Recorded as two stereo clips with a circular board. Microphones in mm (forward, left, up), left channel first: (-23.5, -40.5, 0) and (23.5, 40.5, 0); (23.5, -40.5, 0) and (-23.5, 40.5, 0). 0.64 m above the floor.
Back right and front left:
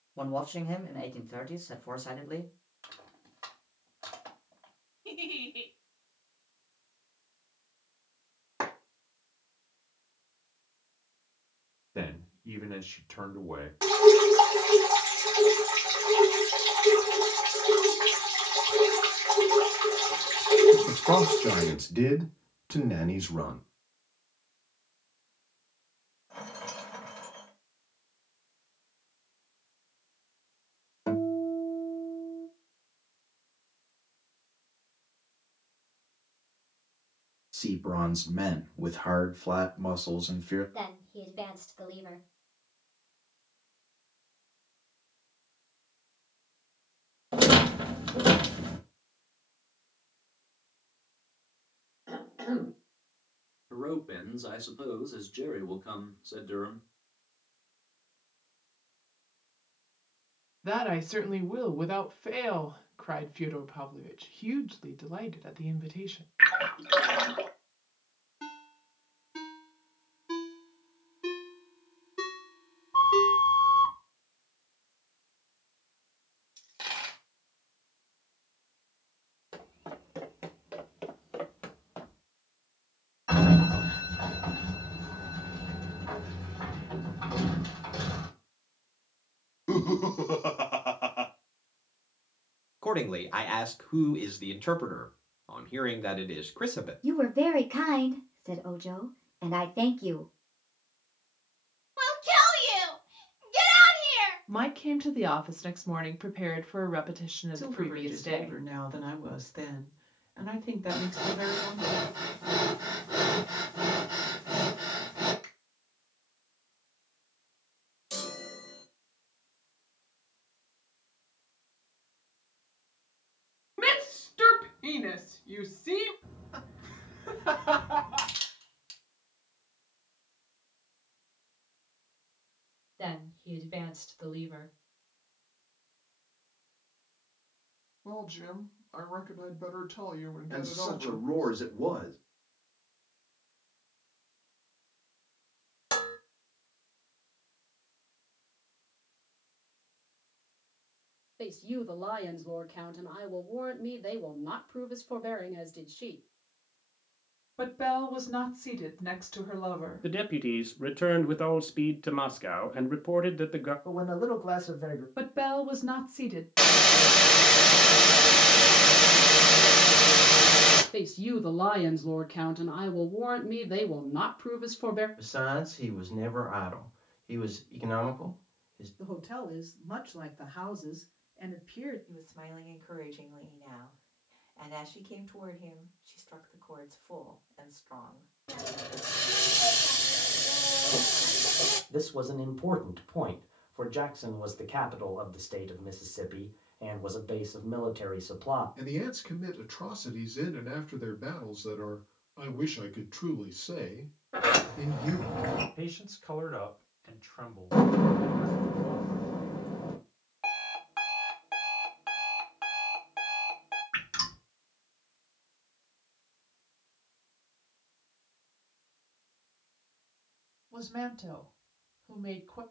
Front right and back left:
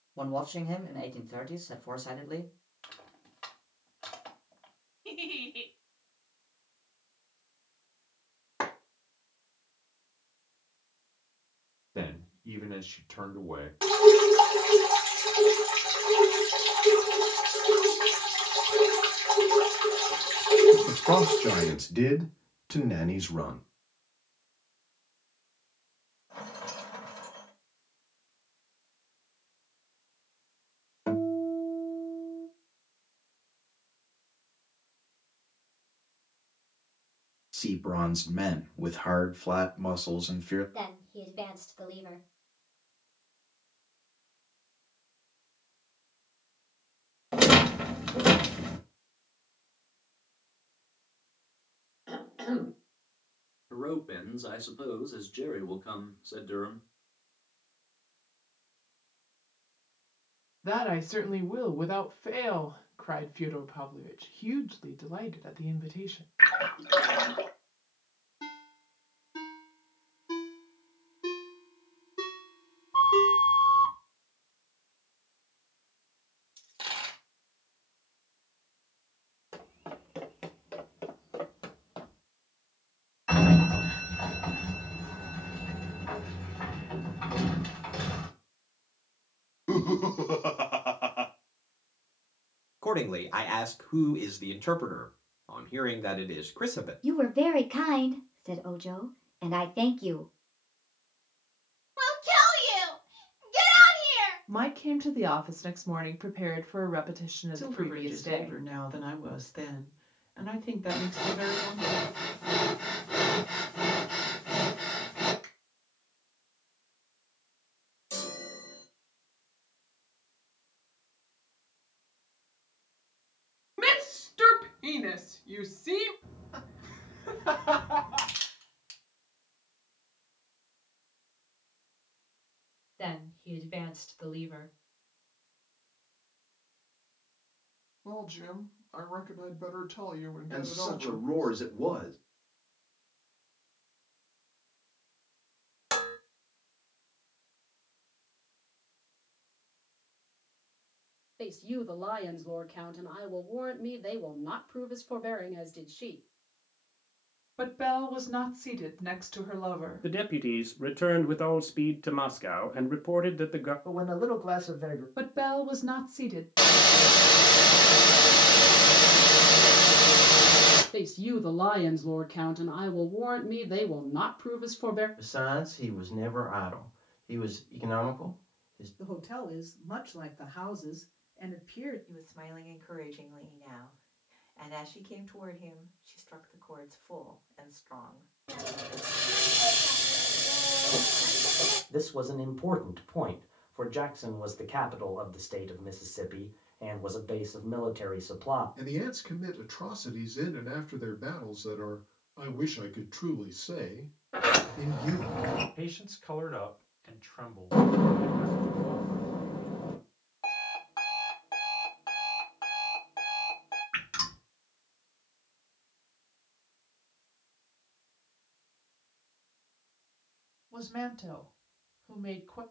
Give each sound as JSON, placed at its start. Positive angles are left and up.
{"t": 0.2, "sound": "a man speaking", "azimuth_deg": -55, "distance_m": 1.6}
{"t": 2.8, "sound": "crushing", "azimuth_deg": 15, "distance_m": 1.7}
{"t": 5.0, "sound": "a giggle", "azimuth_deg": 30, "distance_m": 1.4}
{"t": 8.6, "sound": "a clap", "azimuth_deg": 5, "distance_m": 1.5}
{"t": 11.9, "sound": "a man speaking", "azimuth_deg": 100, "distance_m": 0.8}
{"t": 13.8, "sound": "dripping", "azimuth_deg": 100, "distance_m": 1.0}
{"t": 20.7, "sound": "a man speaking", "azimuth_deg": 30, "distance_m": 1.0}
{"t": 26.3, "sound": "a rattle", "azimuth_deg": -40, "distance_m": 1.5}
{"t": 31.1, "sound": "a guitar", "azimuth_deg": -110, "distance_m": 0.7}
{"t": 37.5, "sound": "a man speaking", "azimuth_deg": 30, "distance_m": 1.0}
{"t": 40.7, "sound": "a woman speaking", "azimuth_deg": 95, "distance_m": 1.5}
{"t": 47.3, "sound": "a rattle", "azimuth_deg": 40, "distance_m": 0.7}
{"t": 52.1, "sound": "a cough", "azimuth_deg": 35, "distance_m": 0.8}
{"t": 53.7, "sound": "a man speaking", "azimuth_deg": 0, "distance_m": 1.5}
{"t": 60.6, "sound": "a woman speaking", "azimuth_deg": -20, "distance_m": 0.7}
{"t": 66.4, "sound": "a splash", "azimuth_deg": -20, "distance_m": 0.5}
{"t": 68.4, "sound": "a ringtone", "azimuth_deg": -40, "distance_m": 0.8}
{"t": 72.9, "sound": "a flute", "azimuth_deg": -85, "distance_m": 0.7}
{"t": 76.6, "sound": "a dropped coin", "azimuth_deg": 100, "distance_m": 0.7}
{"t": 79.5, "sound": "footsteps", "azimuth_deg": 65, "distance_m": 1.0}
{"t": 83.3, "sound": "a sliding door", "azimuth_deg": 20, "distance_m": 1.5}
{"t": 89.7, "sound": "laughter", "azimuth_deg": -105, "distance_m": 0.6}
{"t": 92.8, "sound": "a man speaking", "azimuth_deg": -65, "distance_m": 0.7}
{"t": 97.0, "sound": "a woman speaking", "azimuth_deg": 50, "distance_m": 0.9}
{"t": 102.0, "sound": "a shout", "azimuth_deg": 105, "distance_m": 0.8}
{"t": 104.5, "sound": "a woman speaking", "azimuth_deg": 135, "distance_m": 0.6}
{"t": 107.5, "sound": "a woman speaking", "azimuth_deg": 20, "distance_m": 1.6}
{"t": 110.9, "sound": "breathing", "azimuth_deg": 20, "distance_m": 1.7}
{"t": 115.4, "sound": "a finger snap", "azimuth_deg": 90, "distance_m": 1.4}
{"t": 118.1, "sound": "a chime", "azimuth_deg": -40, "distance_m": 0.9}
{"t": 123.8, "sound": "a shout", "azimuth_deg": -165, "distance_m": 0.7}
{"t": 126.2, "sound": "laughter", "azimuth_deg": 0, "distance_m": 1.4}
{"t": 128.2, "sound": "crushing", "azimuth_deg": 55, "distance_m": 0.9}
{"t": 133.0, "sound": "a woman speaking", "azimuth_deg": 10, "distance_m": 1.4}
{"t": 138.1, "sound": "a woman speaking", "azimuth_deg": -95, "distance_m": 1.1}
{"t": 140.5, "sound": "a man speaking", "azimuth_deg": 20, "distance_m": 1.5}
{"t": 145.9, "sound": "dishes clattering", "azimuth_deg": -155, "distance_m": 0.8}
{"t": 151.4, "sound": "a woman speaking", "azimuth_deg": 40, "distance_m": 1.4}
{"t": 157.6, "sound": "a woman speaking", "azimuth_deg": -145, "distance_m": 1.2}
{"t": 160.0, "sound": "a man speaking", "azimuth_deg": -70, "distance_m": 0.5}
{"t": 163.8, "sound": "a man speaking", "azimuth_deg": -165, "distance_m": 1.0}
{"t": 165.2, "sound": "a woman speaking", "azimuth_deg": 120, "distance_m": 0.9}
{"t": 166.6, "sound": "a hiss", "azimuth_deg": -40, "distance_m": 0.6}
{"t": 170.9, "sound": "a woman speaking", "azimuth_deg": -60, "distance_m": 0.7}
{"t": 175.2, "sound": "a man speaking", "azimuth_deg": -25, "distance_m": 1.4}
{"t": 179.0, "sound": "a woman speaking", "azimuth_deg": -10, "distance_m": 1.6}
{"t": 182.1, "sound": "a woman speaking", "azimuth_deg": 15, "distance_m": 1.4}
{"t": 188.5, "sound": "a hiss", "azimuth_deg": -175, "distance_m": 0.6}
{"t": 191.9, "sound": "a man speaking", "azimuth_deg": 50, "distance_m": 1.1}
{"t": 198.8, "sound": "a man speaking", "azimuth_deg": 110, "distance_m": 0.9}
{"t": 204.3, "sound": "a sliding door", "azimuth_deg": 10, "distance_m": 1.5}
{"t": 205.8, "sound": "a man speaking", "azimuth_deg": 15, "distance_m": 1.7}
{"t": 207.7, "sound": "a door slam", "azimuth_deg": -80, "distance_m": 0.6}
{"t": 210.4, "sound": "an alarm clock", "azimuth_deg": -20, "distance_m": 0.6}
{"t": 213.9, "sound": "dripping", "azimuth_deg": 50, "distance_m": 1.6}
{"t": 220.7, "sound": "a woman speaking", "azimuth_deg": 25, "distance_m": 1.6}